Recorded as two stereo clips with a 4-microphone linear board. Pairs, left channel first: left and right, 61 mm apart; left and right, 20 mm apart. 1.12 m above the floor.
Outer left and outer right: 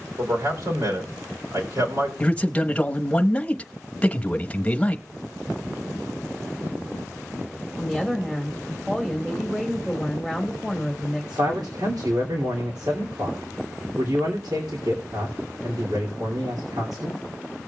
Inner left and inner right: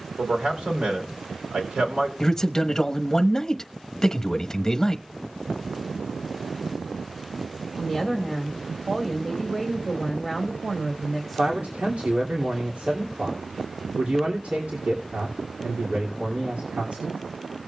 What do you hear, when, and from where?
0.2 s a man speaking: 65° right (ahead or behind), 4 m
2.2 s a man speaking: 15° left (ahead or behind), 1.1 m
7.8 s a woman speaking: 10° right (ahead or behind), 2 m
11.3 s a man speaking: 80° right, 2.5 m